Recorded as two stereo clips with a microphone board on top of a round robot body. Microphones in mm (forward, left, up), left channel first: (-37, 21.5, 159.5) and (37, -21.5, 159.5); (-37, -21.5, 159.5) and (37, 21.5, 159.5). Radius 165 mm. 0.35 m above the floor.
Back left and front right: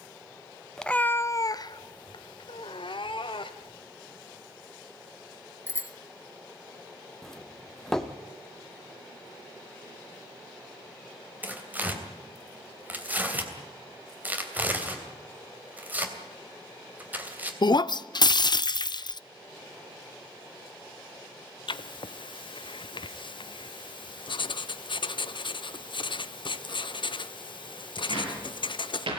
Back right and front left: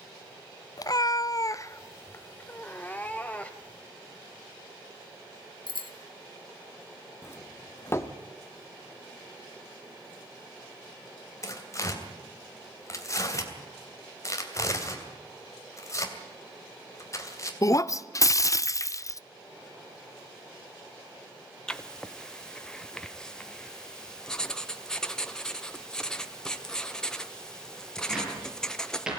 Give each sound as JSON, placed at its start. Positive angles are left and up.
{"t": 0.8, "sound": "a cat meowing", "azimuth_deg": -130, "distance_m": 0.7}
{"t": 5.7, "sound": "a bicycle bell", "azimuth_deg": -145, "distance_m": 3.0}
{"t": 7.2, "sound": "a doorbell", "azimuth_deg": -130, "distance_m": 1.5}
{"t": 11.4, "sound": "tearing paper", "azimuth_deg": -100, "distance_m": 3.0}
{"t": 17.6, "sound": "breaking glass", "azimuth_deg": 170, "distance_m": 0.7}
{"t": 21.7, "sound": "writing", "azimuth_deg": 130, "distance_m": 0.9}
{"t": 28.1, "sound": "a cupboard door", "azimuth_deg": -50, "distance_m": 6.5}